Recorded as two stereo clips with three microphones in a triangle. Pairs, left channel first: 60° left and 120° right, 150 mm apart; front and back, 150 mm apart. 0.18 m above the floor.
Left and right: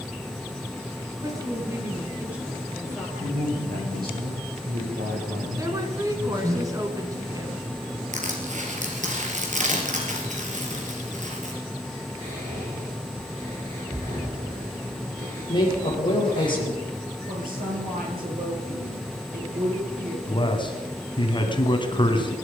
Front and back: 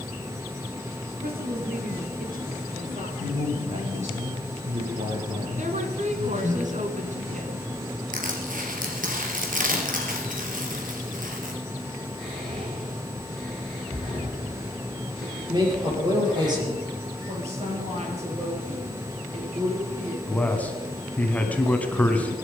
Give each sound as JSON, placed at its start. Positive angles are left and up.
{"t": 1.2, "sound": "a woman speaking", "azimuth_deg": 175, "distance_m": 4.5}
{"t": 3.2, "sound": "a woman speaking", "azimuth_deg": -140, "distance_m": 7.0}
{"t": 5.6, "sound": "a woman speaking", "azimuth_deg": 175, "distance_m": 1.6}
{"t": 8.1, "sound": "crushing", "azimuth_deg": -155, "distance_m": 3.0}
{"t": 12.2, "sound": "whispering", "azimuth_deg": -85, "distance_m": 9.0}
{"t": 15.5, "sound": "a man speaking", "azimuth_deg": 115, "distance_m": 5.0}
{"t": 17.3, "sound": "a woman speaking", "azimuth_deg": -140, "distance_m": 4.5}
{"t": 20.3, "sound": "a man speaking", "azimuth_deg": 75, "distance_m": 1.8}